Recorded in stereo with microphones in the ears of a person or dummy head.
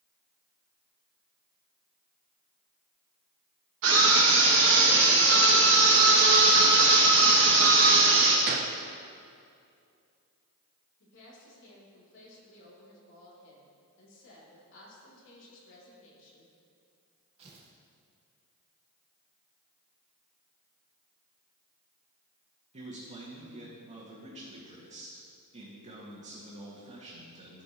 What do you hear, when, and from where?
3.8 s a scream: 65° right (ahead or behind), 1.7 m
8.5 s a gunshot: 45° right (ahead or behind), 0.6 m
11.0 s a woman speaking: 75° left (ahead or behind), 2.5 m
17.4 s tearing paper: 30° right (ahead or behind), 1.3 m
22.7 s a man speaking: 40° right (ahead or behind), 1.8 m